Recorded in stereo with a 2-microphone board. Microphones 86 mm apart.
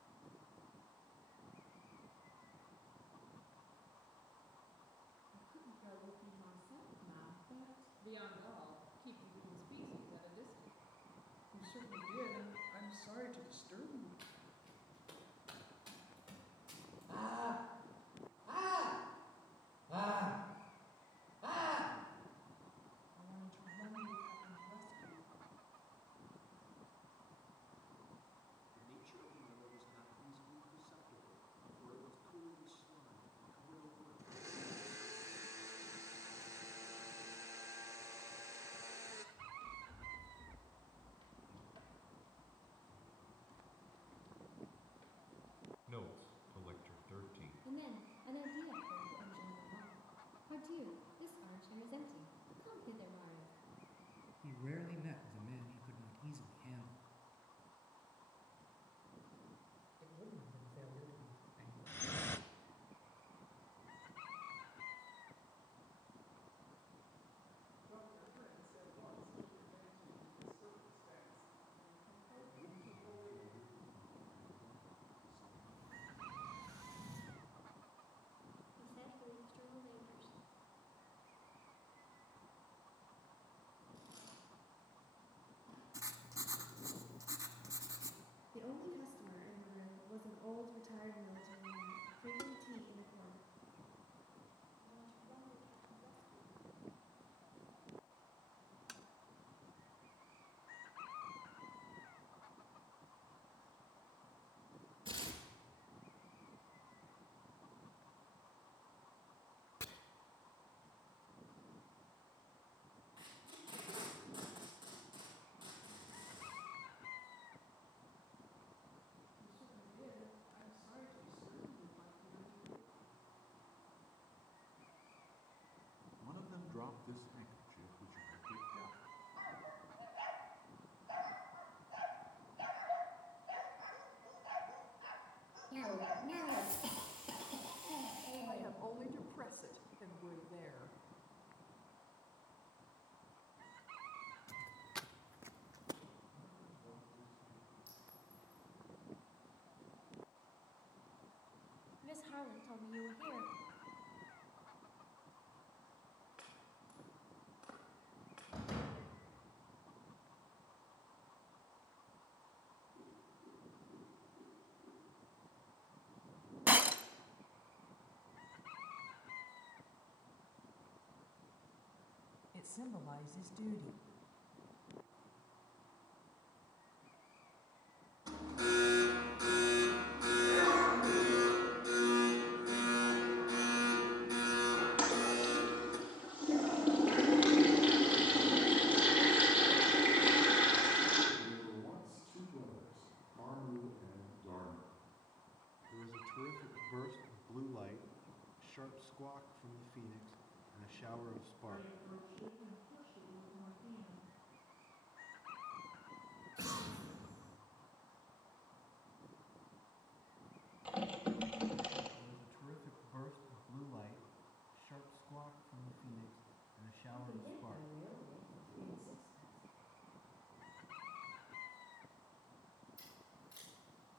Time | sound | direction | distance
5.3 | a woman speaking | 60° right (ahead or behind) | 2.5 m
8.0 | a woman speaking | 60° right (ahead or behind) | 3 m
11.5 | a man speaking | 10° right (ahead or behind) | 3 m
14.2 | footsteps | 55° right (ahead or behind) | 6.5 m
17.1 | a scream | 50° right (ahead or behind) | 5.5 m
23.2 | a woman speaking | 35° right (ahead or behind) | 3 m
28.8 | a man speaking | centre (ahead or behind) | 2 m
34.2 | a blender | 35° right (ahead or behind) | 1.0 m
39.4 | running footsteps | 85° right | 6 m
45.9 | a man speaking | 20° right (ahead or behind) | 1.4 m
47.6 | a woman speaking | 70° right (ahead or behind) | 3 m
54.4 | a man speaking | 15° right (ahead or behind) | 2 m
60.0 | a man speaking | 40° right (ahead or behind) | 3 m
61.9 | dripping | 20° left (ahead or behind) | 0.6 m
67.8 | a woman speaking | 85° right | 9.5 m
72.4 | a man speaking | centre (ahead or behind) | 5 m
75.3 | an explosion | 40° right (ahead or behind) | 3 m
78.8 | a woman speaking | 15° left (ahead or behind) | 3 m
84.0 | chewing | 45° right (ahead or behind) | 5 m
85.9 | writing | 40° right (ahead or behind) | 1.1 m
88.5 | a woman speaking | 40° right (ahead or behind) | 3.5 m
92.4 | tapping | 45° left (ahead or behind) | 0.9 m
94.8 | a woman speaking | 55° right (ahead or behind) | 4 m
98.9 | tapping | 5° left (ahead or behind) | 0.8 m
105.0 | tearing paper | 70° right (ahead or behind) | 2 m
109.8 | chopping | 30° left (ahead or behind) | 1.0 m
113.2 | tape being pulled | 60° right (ahead or behind) | 4 m
119.4 | a man speaking | 15° right (ahead or behind) | 2.5 m
126.2 | a man speaking | 35° right (ahead or behind) | 1.4 m
129.4 | a dog barking | 65° right (ahead or behind) | 1.3 m
135.7 | a cough | 5° right (ahead or behind) | 4 m
138.5 | a woman speaking | 20° left (ahead or behind) | 1.1 m
144.5 | footsteps | 35° left (ahead or behind) | 0.6 m
146.3 | a man speaking | 25° left (ahead or behind) | 7 m
147.9 | a clink | 15° right (ahead or behind) | 6 m
152.0 | a woman speaking | 5° left (ahead or behind) | 1.1 m
156.4 | chopping | 10° right (ahead or behind) | 3.5 m
158.5 | a door slam | centre (ahead or behind) | 6.5 m
162.9 | a whoosh | 85° right | 6 m
166.7 | breaking glass | 20° right (ahead or behind) | 0.6 m
172.5 | a woman speaking | 25° left (ahead or behind) | 1.0 m
178.3 | an alarm | 50° right (ahead or behind) | 2 m
185.0 | a toilet flushing | 15° right (ahead or behind) | 3 m
191.4 | a man speaking | centre (ahead or behind) | 5 m
195.9 | a man speaking | 10° left (ahead or behind) | 1.0 m
201.6 | a woman speaking | 40° right (ahead or behind) | 4.5 m
206.6 | an explosion | 40° right (ahead or behind) | 1.0 m
210.8 | typing on a keyboard | 10° right (ahead or behind) | 1.3 m
212.2 | a man speaking | 25° left (ahead or behind) | 1.5 m
217.1 | a woman speaking | 50° right (ahead or behind) | 3 m
223.0 | scissors | 35° right (ahead or behind) | 8.5 m